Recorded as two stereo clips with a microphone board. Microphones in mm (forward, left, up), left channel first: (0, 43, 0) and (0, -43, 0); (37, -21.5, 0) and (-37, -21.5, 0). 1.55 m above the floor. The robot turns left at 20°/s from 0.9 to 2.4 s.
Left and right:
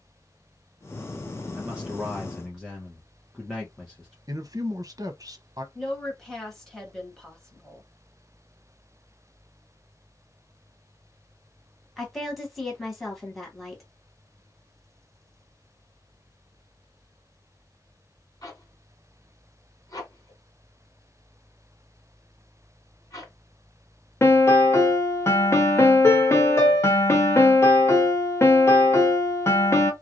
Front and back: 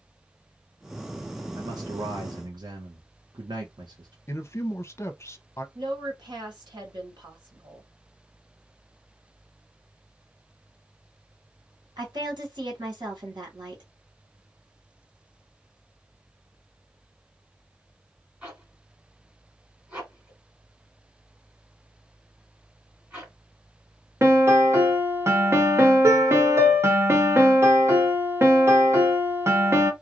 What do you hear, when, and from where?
1.5 s a man speaking: 160° right, 0.7 m; by 4.2 s 175° right, 0.7 m
4.3 s a man speaking: 50° right, 0.6 m
5.8 s a woman speaking: 175° left, 1.4 m
12.0 s a woman speaking: straight behind, 1.5 m
18.4 s a zipper: 115° left, 1.9 m
24.2 s a piano: 140° left, 0.7 m